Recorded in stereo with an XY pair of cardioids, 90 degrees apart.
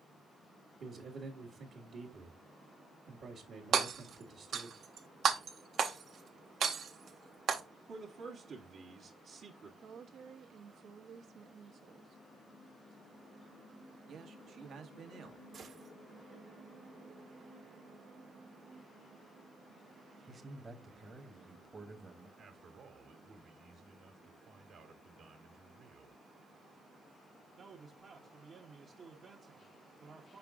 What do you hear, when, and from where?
0.8 s a man speaking: 55° right, 1.6 m
3.7 s hammering: 60° right, 1.1 m
7.9 s a man speaking: 65° right, 1.6 m
9.8 s a woman speaking: 65° right, 1.0 m
14.1 s a man speaking: 70° right, 1.4 m
15.5 s a gunshot: 60° right, 1.8 m
20.3 s a man speaking: 30° right, 1.3 m
22.4 s a man speaking: 65° right, 1.9 m
27.6 s a man speaking: 55° right, 1.3 m